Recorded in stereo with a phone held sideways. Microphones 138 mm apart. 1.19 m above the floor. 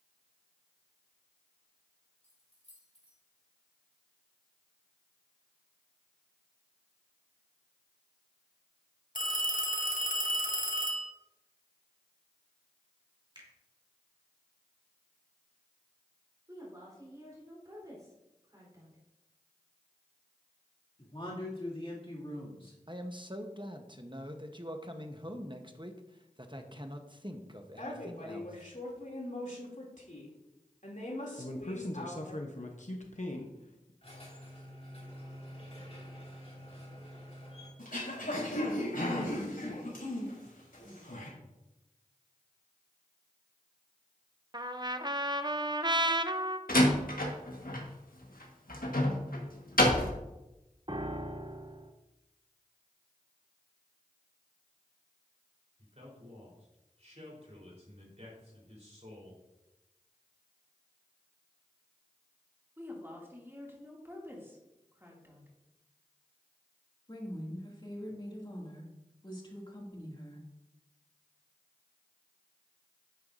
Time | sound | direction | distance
2.2 | keys jangling | 45° left (ahead or behind) | 4.5 m
9.2 | a phone ringing | 65° left (ahead or behind) | 1.2 m
13.3 | a finger snap | 30° right (ahead or behind) | 2.5 m
16.5 | a woman speaking | 25° right (ahead or behind) | 4 m
21.0 | a man speaking | 40° left (ahead or behind) | 2.5 m
22.9 | a man speaking | 35° right (ahead or behind) | 0.9 m
27.8 | a woman speaking | 60° left (ahead or behind) | 3 m
31.4 | a man speaking | 55° left (ahead or behind) | 0.9 m
34.0 | a squeak | 45° left (ahead or behind) | 3 m
37.8 | throat clearing | 80° left | 4 m
44.5 | a trumpet | 30° right (ahead or behind) | 0.6 m
46.7 | a door slam | 85° left | 1.5 m
50.9 | a piano | 35° right (ahead or behind) | 0.6 m
55.8 | a man speaking | 50° right (ahead or behind) | 4 m
62.8 | a woman speaking | 15° right (ahead or behind) | 2.5 m
67.1 | a woman speaking | 30° left (ahead or behind) | 2.5 m